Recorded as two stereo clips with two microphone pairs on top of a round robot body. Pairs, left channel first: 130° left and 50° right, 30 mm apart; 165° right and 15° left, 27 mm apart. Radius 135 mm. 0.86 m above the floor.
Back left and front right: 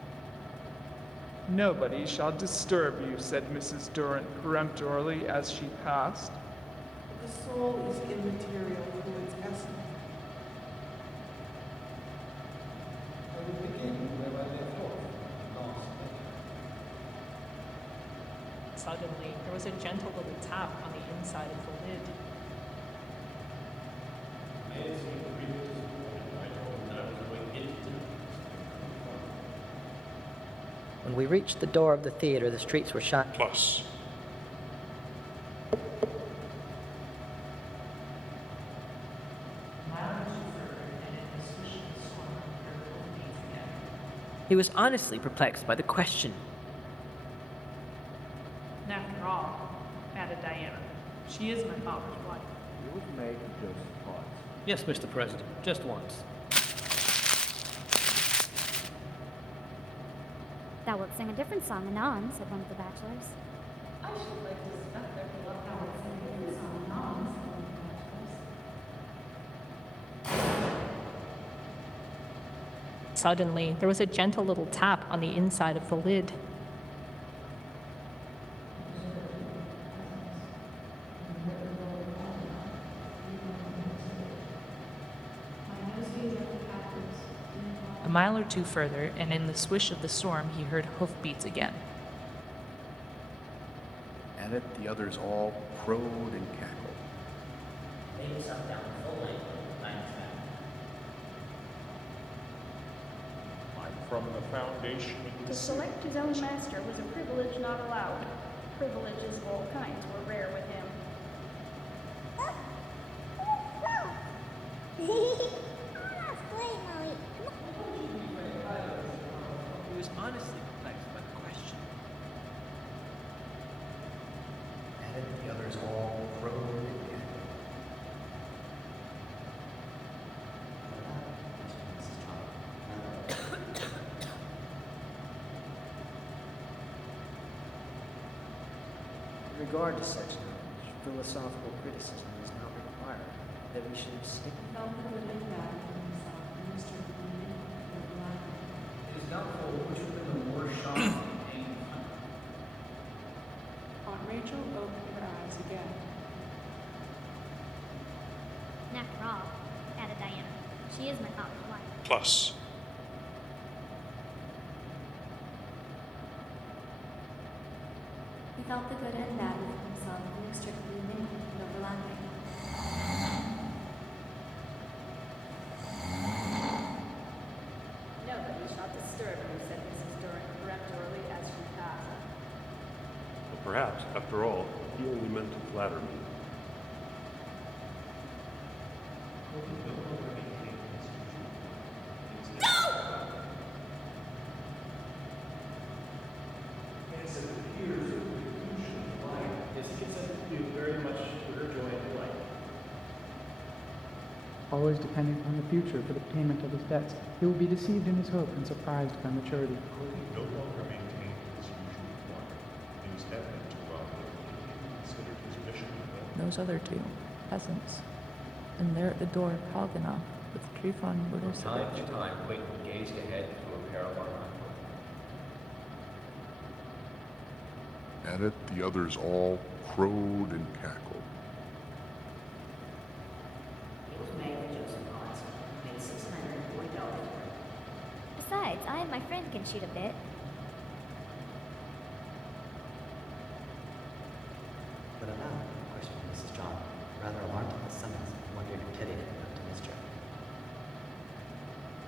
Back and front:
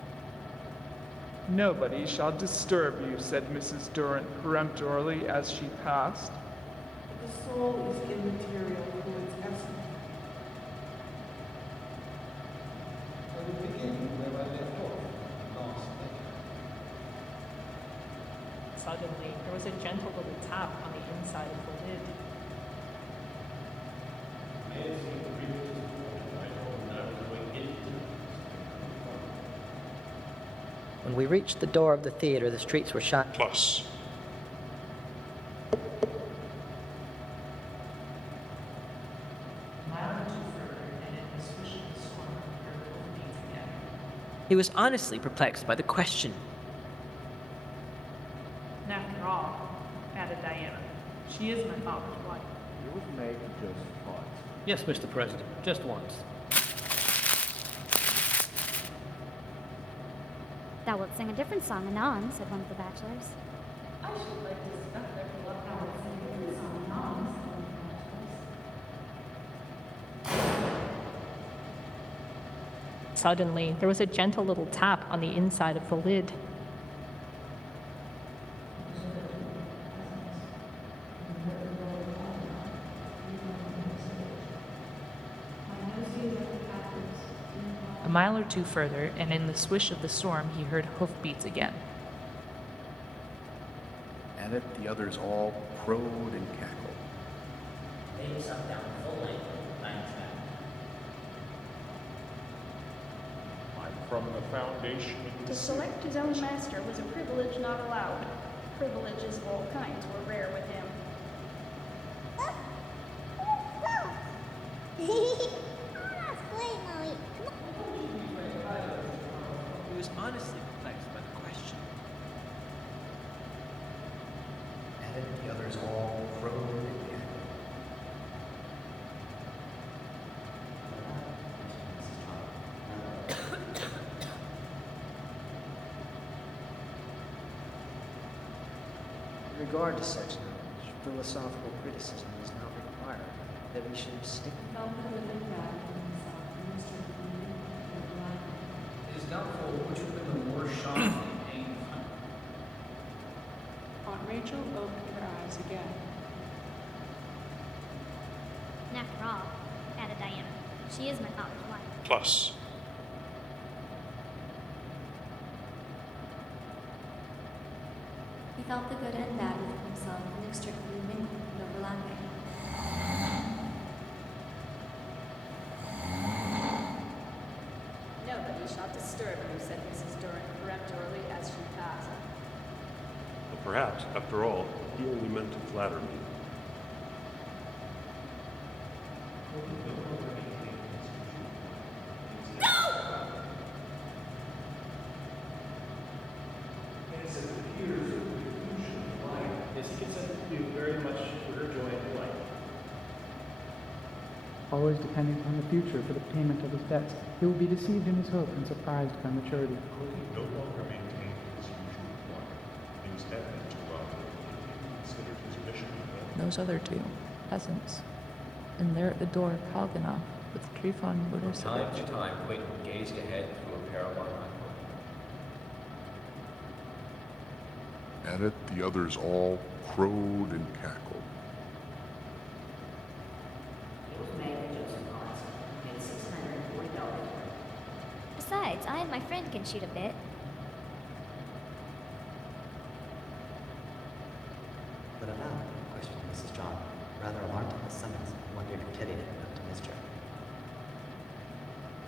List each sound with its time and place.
1.5 s a woman speaking: 15° left, 1.1 m
7.1 s a woman speaking: 135° right, 4 m
13.3 s a man speaking: 145° left, 4 m
18.8 s a woman speaking: 150° right, 1.7 m
24.6 s a man speaking: 50° left, 5 m
31.1 s a man speaking: 20° right, 0.5 m
33.3 s a man speaking: 50° right, 0.8 m
35.7 s tapping: 60° right, 1.2 m
39.8 s a woman speaking: 90° left, 7.5 m
44.5 s a man speaking: 130° left, 0.5 m
48.9 s a woman speaking: 30° left, 2 m
52.8 s a man speaking: 140° left, 1.3 m
54.7 s a man speaking: 55° left, 1.0 m
56.5 s crumpling: 165° right, 0.6 m
60.9 s a woman speaking: 35° right, 0.6 m
64.0 s a woman speaking: straight ahead, 6 m
65.6 s a woman speaking: 60° left, 8.5 m
70.2 s a gunshot: 70° left, 9 m
73.2 s a woman speaking: 150° right, 0.6 m
78.8 s a woman speaking: 90° left, 8 m
85.7 s a woman speaking: 50° left, 10 m
88.0 s a woman speaking: 60° left, 0.7 m
94.4 s a man speaking: 170° left, 1.1 m
98.0 s a man speaking: 160° left, 7 m
103.8 s a man speaking: 60° left, 1.9 m
105.5 s a woman speaking: 155° left, 2.5 m
112.4 s a child speaking: 125° left, 0.7 m
117.6 s a man speaking: 5° left, 9.5 m
119.9 s a man speaking: 105° right, 2 m
125.0 s a man speaking: 105° right, 4.5 m
130.9 s a man speaking: 140° right, 6 m
133.3 s a cough: 65° left, 1.9 m
139.5 s a man speaking: 140° left, 1.7 m
144.6 s a woman speaking: 165° right, 3 m
149.1 s a man speaking: 105° left, 5.5 m
150.9 s throat clearing: 30° left, 0.7 m
154.1 s a woman speaking: 45° right, 2.5 m
158.9 s a woman speaking: 90° right, 1.2 m
162.1 s a man speaking: 50° left, 0.6 m
168.6 s a woman speaking: 115° left, 3 m
172.5 s snoring: 30° left, 1.3 m
178.2 s a woman speaking: 80° right, 3 m
183.5 s a man speaking: 125° left, 1.4 m
189.5 s a man speaking: 155° right, 9 m
192.6 s a shout: 35° left, 2.5 m
197.1 s a man speaking: 60° left, 5.5 m
199.7 s a man speaking: 20° right, 3 m
204.7 s a man speaking: 160° right, 0.8 m
209.9 s a man speaking: 110° right, 4 m
216.3 s a woman speaking: 45° right, 0.9 m
221.4 s a man speaking: 95° right, 4 m
228.2 s a man speaking: 165° left, 0.5 m
234.1 s a man speaking: 135° right, 9 m
238.4 s a woman speaking: 110° left, 1.0 m
245.2 s a man speaking: 95° right, 3.5 m